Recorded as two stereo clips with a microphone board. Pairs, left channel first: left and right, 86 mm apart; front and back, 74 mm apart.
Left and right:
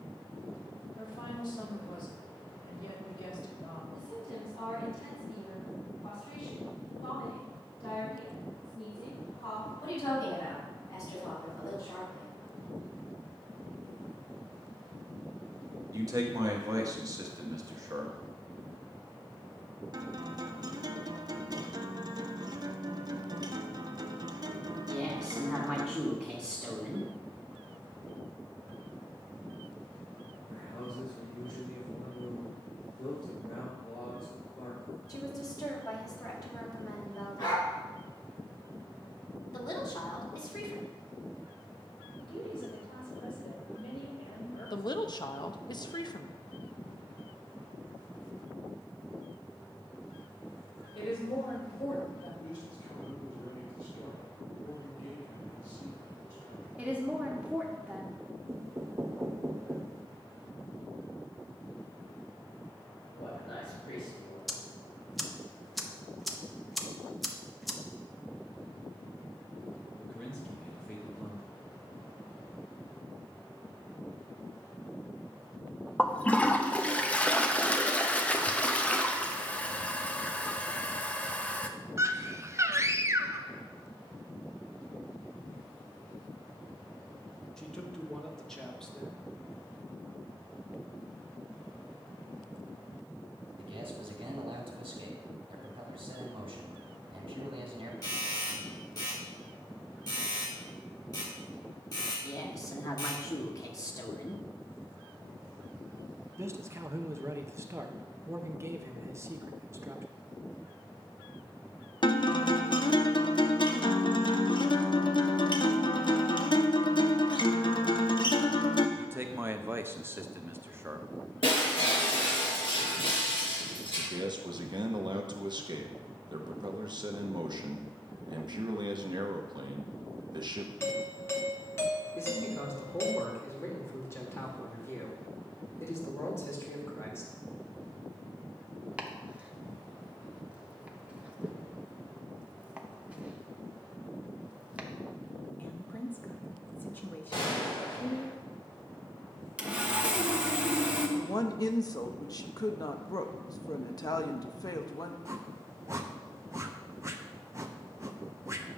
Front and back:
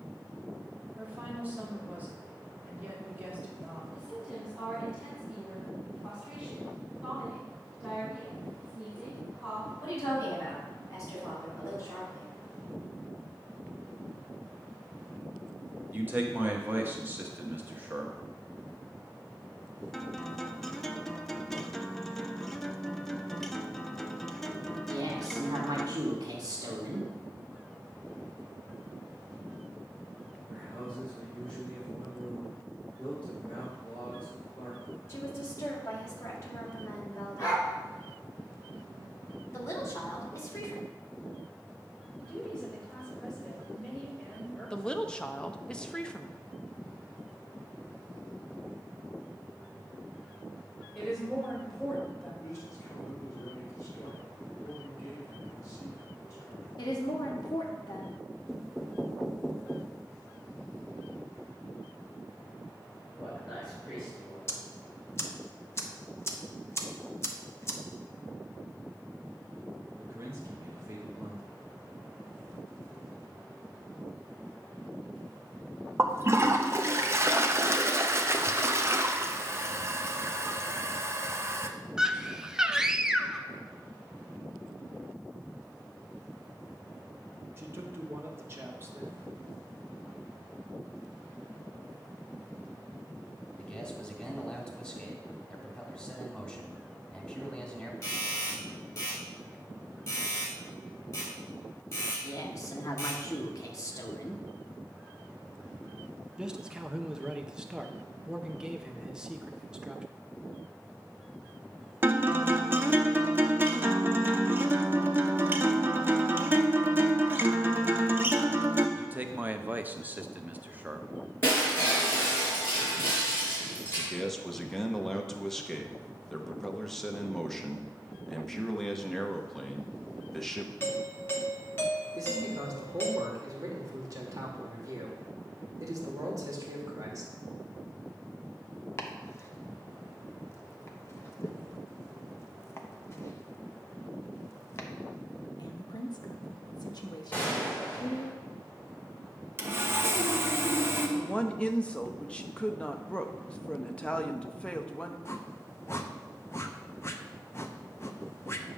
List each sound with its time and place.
1.0 s a woman speaking: 115° left, 2 m
3.9 s a woman speaking: 105° left, 2.5 m
9.8 s a woman speaking: 50° left, 4 m
15.9 s a man speaking: 125° right, 1.2 m
19.9 s a guitar: 85° right, 0.6 m
24.9 s a woman speaking: 165° right, 1.7 m
30.5 s a man speaking: 70° left, 2.5 m
35.1 s a woman speaking: 45° left, 2 m
37.4 s a dog barking: 50° left, 4 m
39.5 s a woman speaking: 50° left, 2 m
42.2 s a woman speaking: 80° left, 4 m
44.7 s a woman speaking: 75° left, 0.6 m
51.0 s a woman speaking: 90° left, 3 m
52.4 s a man speaking: 50° left, 2.5 m
56.8 s a woman speaking: 10° right, 1.1 m
58.5 s knocking: 95° right, 0.5 m
63.2 s a man speaking: 85° left, 3.5 m
64.5 s ticking: straight ahead, 0.8 m
70.0 s a man speaking: 160° left, 1.1 m
76.0 s a toilet flushing: 155° left, 0.6 m
82.0 s a scream: 105° right, 0.5 m
87.6 s a man speaking: 165° left, 0.9 m
93.6 s a man speaking: 75° right, 1.8 m
98.0 s a doorbell: 50° left, 3.5 m
102.2 s a woman speaking: 40° left, 1.3 m
106.4 s a man speaking: 110° right, 0.7 m
112.0 s a guitar: 120° left, 0.6 m
119.0 s a man speaking: 130° right, 0.5 m
121.4 s breaking glass: 60° left, 4 m
124.0 s a man speaking: 85° right, 0.8 m
130.8 s a doorbell: 40° left, 1.1 m
132.2 s a man speaking: 145° left, 1.7 m
139.0 s chopping: 25° right, 0.8 m
145.6 s a woman speaking: 20° left, 1.0 m
147.3 s a gunshot: 65° left, 3 m
149.6 s sawing: 155° right, 0.9 m
151.2 s a woman speaking: 70° left, 0.6 m
155.2 s a whoosh: 45° right, 0.6 m